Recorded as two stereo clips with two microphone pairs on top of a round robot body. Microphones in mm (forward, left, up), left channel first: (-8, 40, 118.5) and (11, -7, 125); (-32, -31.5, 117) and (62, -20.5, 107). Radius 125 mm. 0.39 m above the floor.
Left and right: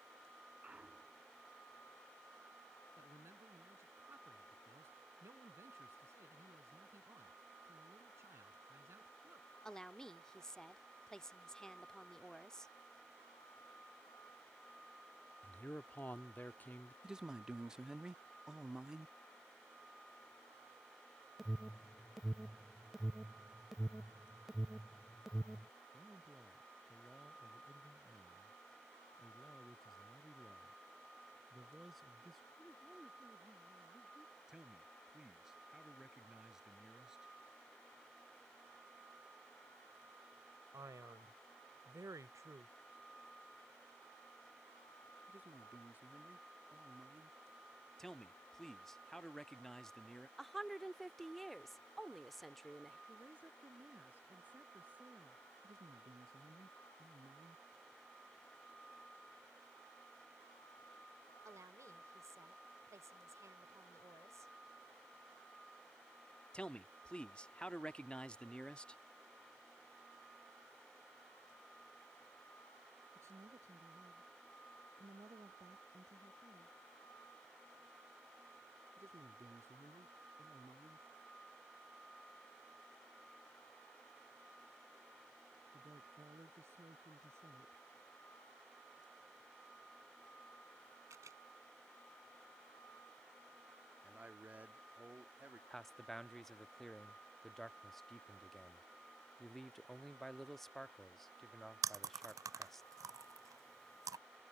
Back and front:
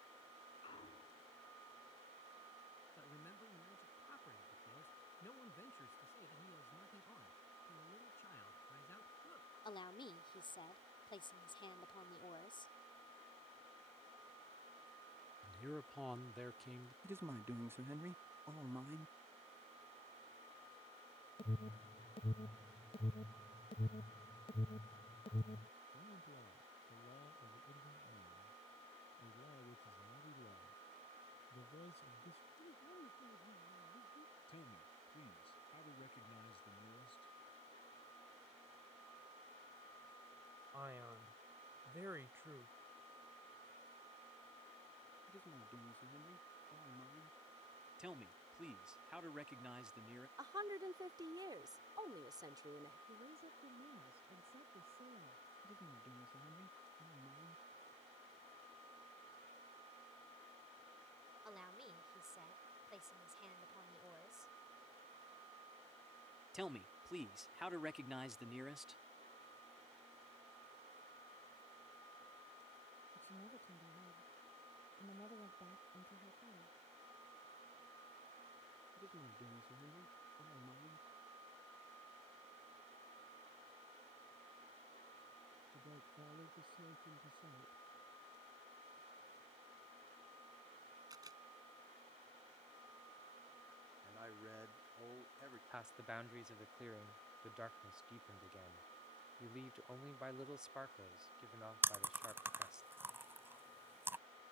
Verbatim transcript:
But remember magic property details. No one ventures to say that he has nothing on, till a little child cries out, "Look!" "Allow me," he said, placing his hand upon the oars. And hereupon there came... "It is my doing, Sir Henry, all mine." Violent law, the law of the ignorant man, a law which is not a law. The voice of this... Tell me, please, how to recognize the nearest? Ion. Very true. It is my doing, Sir Henry, all mine. Tell me, please, how to recognize the nearest? A hundred and fifty years. Only a century and a half. To raise up the mast and set the sail. It is my doing, Sir Henry, all mine. "Allow me," he said, placing his hand upon the oars. Tell me, please, how to recognize the nearest? It's another tender head, and the mother went back into her home. It is my doing, Sir Henry, all mine. About all of the safe into sight. And I read, oh, every... Past the boundaries of the clearing, the darkness deepened again, relieved only by little sparkles given off by the sharp crest.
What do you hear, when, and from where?
0.6 s a clunk: 135° right
3.0 s a man speaking: 110° right
9.7 s a woman speaking: straight behind
15.4 s a man speaking: 90° left
17.0 s a man speaking: 10° left
21.4 s an alarm: 155° right
25.9 s a man speaking: 160° right
32.6 s a man speaking: 165° right
34.5 s a man speaking: 150° right
40.7 s a man speaking: 55° right
45.3 s a man speaking: 105° right
48.0 s a man speaking: 60° left
50.4 s a woman speaking: 30° left
53.1 s a woman speaking: 10° right
55.6 s a man speaking: 75° right
61.5 s a woman speaking: 75° right
66.5 s a man speaking: 80° left
73.2 s a woman speaking: 105° right
79.0 s a man speaking: 60° right
85.7 s a woman speaking: 30° right
91.1 s a camera shutter: 45° right
94.0 s a man speaking: 20° right
95.7 s a man speaking: 55° left
101.8 s chewing: 65° right